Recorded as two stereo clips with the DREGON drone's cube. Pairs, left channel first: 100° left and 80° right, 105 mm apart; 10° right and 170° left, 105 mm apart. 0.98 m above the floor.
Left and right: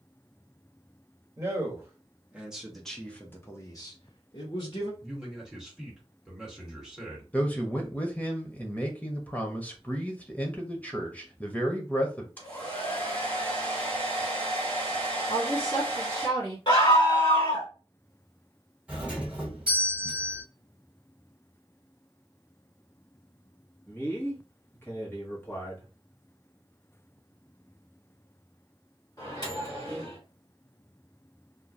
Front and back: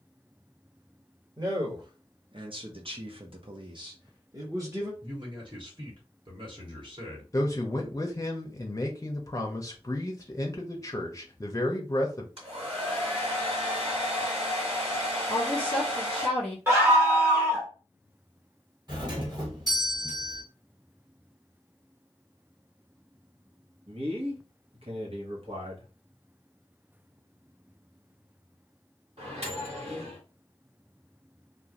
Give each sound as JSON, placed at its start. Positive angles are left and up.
{"t": 1.4, "sound": "a man speaking", "azimuth_deg": -140, "distance_m": 1.3}
{"t": 5.0, "sound": "a man speaking", "azimuth_deg": -160, "distance_m": 1.3}
{"t": 7.3, "sound": "a man speaking", "azimuth_deg": 30, "distance_m": 0.6}
{"t": 12.4, "sound": "a hair dryer", "azimuth_deg": 170, "distance_m": 1.6}
{"t": 15.3, "sound": "a woman speaking", "azimuth_deg": 165, "distance_m": 1.3}
{"t": 16.7, "sound": "a scream", "azimuth_deg": 110, "distance_m": 0.9}
{"t": 18.9, "sound": "a doorbell", "azimuth_deg": -155, "distance_m": 1.6}
{"t": 23.9, "sound": "a man speaking", "azimuth_deg": 170, "distance_m": 1.1}
{"t": 29.2, "sound": "a microwave", "azimuth_deg": 155, "distance_m": 1.4}